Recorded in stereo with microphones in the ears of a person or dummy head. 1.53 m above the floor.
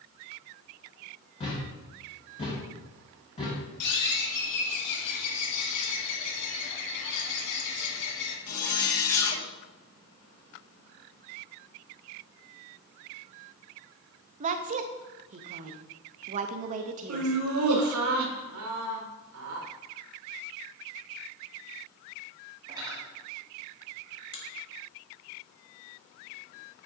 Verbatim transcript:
That's it, he cried, wiping away the tears. It's...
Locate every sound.
1.4 s a thud: 25° left (ahead or behind), 1.6 m
3.8 s a bird: 65° left (ahead or behind), 1.6 m
8.5 s a zipper: 85° left, 0.9 m
14.4 s a woman speaking: 35° right (ahead or behind), 0.5 m
17.1 s laughter: 80° right, 1.3 m
22.7 s cutlery clinking: 15° right (ahead or behind), 1.6 m
24.3 s a finger snap: 70° left (ahead or behind), 2.5 m